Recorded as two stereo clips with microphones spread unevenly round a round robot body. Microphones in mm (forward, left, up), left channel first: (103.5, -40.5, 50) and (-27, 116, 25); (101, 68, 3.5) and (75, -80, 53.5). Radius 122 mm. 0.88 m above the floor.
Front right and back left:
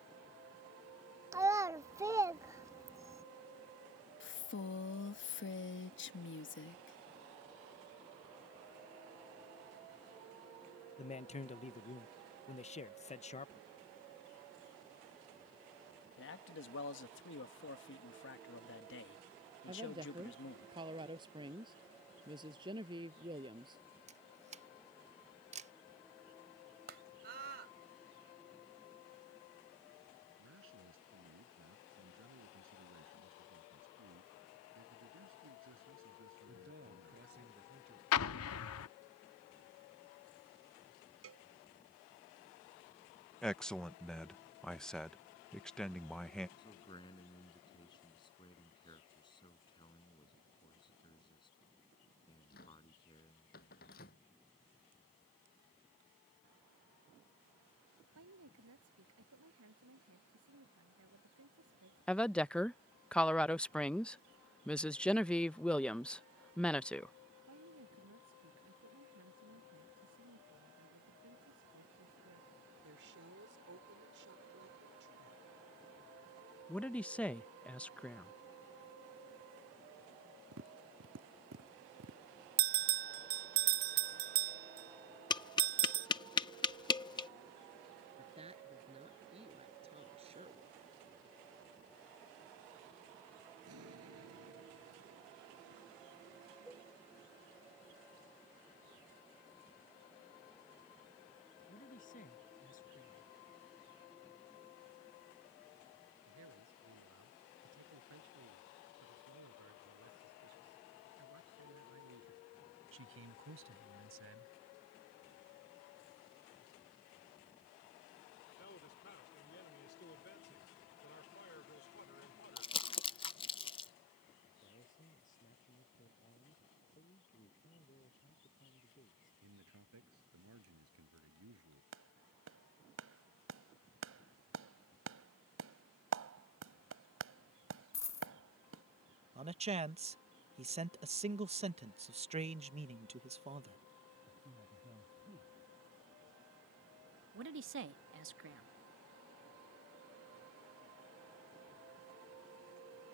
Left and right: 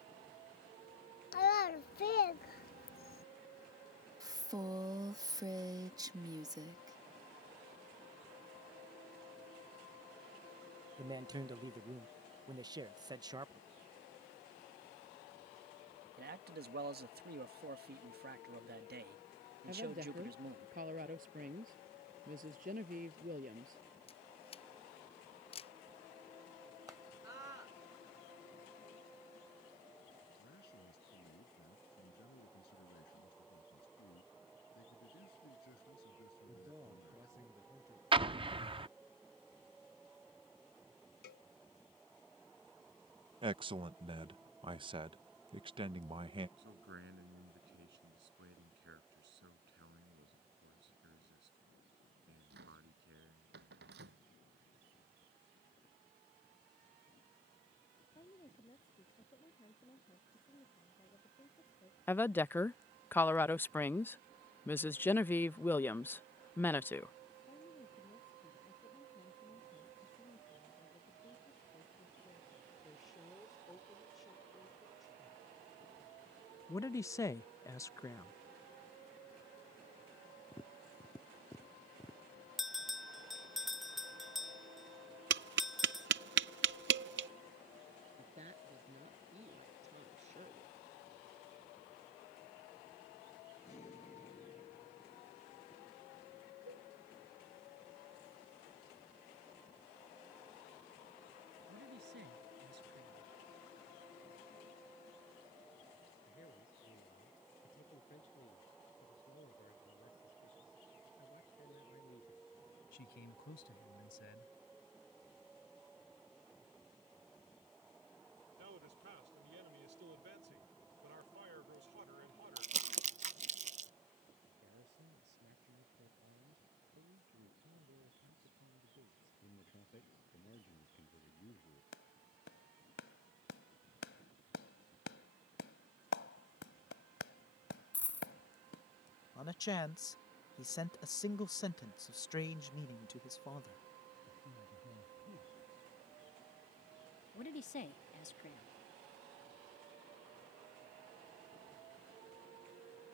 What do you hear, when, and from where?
1.3 s a child speaking: 50° left
4.2 s a woman speaking: 25° right
11.0 s a man speaking: 25° right
16.2 s a man speaking: 80° right
19.7 s a woman speaking: 160° right
24.1 s a camera shutter: 90° left
26.9 s a scream: straight behind
30.4 s a man speaking: 110° left
36.5 s a man speaking: straight behind
38.1 s an explosion: 50° right
41.2 s a cowbell: 115° left
43.4 s a man speaking: 150° right
46.6 s a man speaking: 120° right
52.5 s a cupboard door: 105° right
58.1 s a woman speaking: 155° left
62.1 s a woman speaking: 40° left
67.5 s a woman speaking: 150° left
72.8 s a woman speaking: 165° left
76.7 s a man speaking: 40° left
80.5 s tapping: 160° left
82.6 s a bell: 160° left
85.3 s tapping: 125° right
88.2 s a woman speaking: 165° right
93.7 s an explosion: 140° left
96.7 s a cowbell: 140° right
101.7 s a man speaking: 110° right
106.3 s a man speaking: 140° left
112.9 s a man speaking: 115° left
118.6 s a man speaking: 100° right
122.6 s crumpling: 100° right
124.5 s a man speaking: 110° right
129.4 s a man speaking: 135° left
131.9 s a clap: 115° left
137.9 s a dropped coin: 30° right
139.3 s a man speaking: 100° left
144.3 s a man speaking: 155° right
147.3 s a man speaking: 115° left